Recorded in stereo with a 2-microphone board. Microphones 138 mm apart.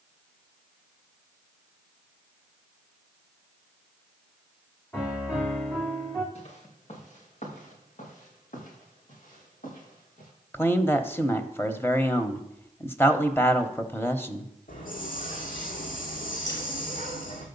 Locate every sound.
4.9 s a piano: 10° left (ahead or behind), 2.5 m
6.3 s footsteps: 50° left (ahead or behind), 5.5 m; by 10.3 s 70° left (ahead or behind), 8.5 m
10.5 s a man speaking: 15° left (ahead or behind), 0.9 m
14.7 s a hiss: 80° left, 3 m
16.5 s keys jangling: 25° left (ahead or behind), 4.5 m